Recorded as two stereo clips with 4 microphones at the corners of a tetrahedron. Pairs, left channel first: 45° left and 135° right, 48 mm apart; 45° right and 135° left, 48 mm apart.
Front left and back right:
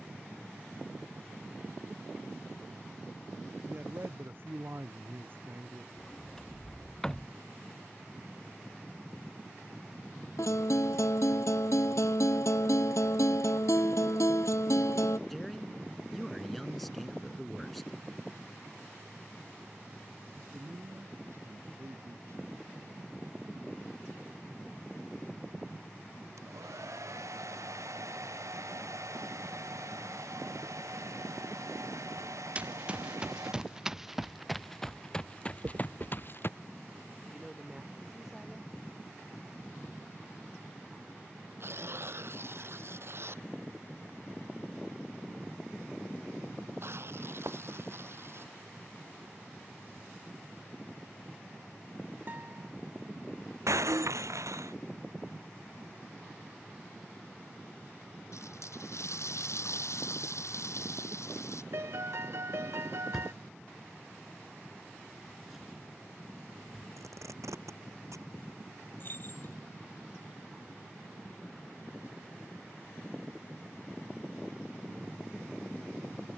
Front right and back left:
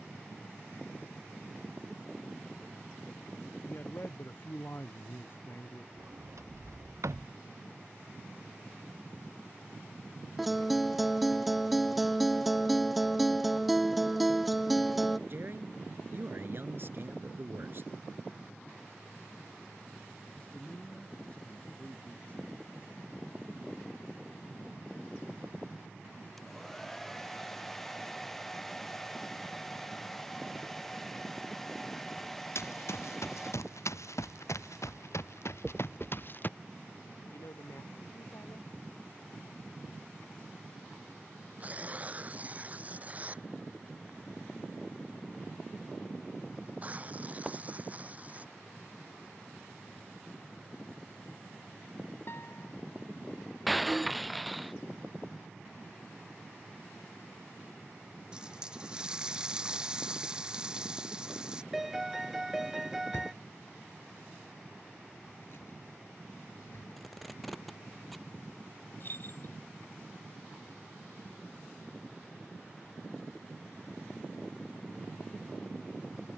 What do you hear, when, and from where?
3.6 s a man speaking: 90° right
6.0 s a sliding door: 125° left
10.4 s a guitar: 45° left
15.3 s a man speaking: 130° left
20.4 s a man speaking: 110° right
26.4 s a hair dryer: 130° right
32.5 s running footsteps: 70° right; by 36.6 s 5° left
35.6 s a dropped coin: 145° right
37.3 s a woman speaking: 50° right
41.6 s tearing paper: 170° right
47.5 s a splash: 145° right
52.3 s a guitar: 85° right
53.7 s breaking glass: 135° right
58.3 s a running tap: 60° left
61.7 s a piano: 145° right
63.1 s a drawer: 50° right
67.0 s tape being pulled: 135° right
69.0 s keys jangling: straight ahead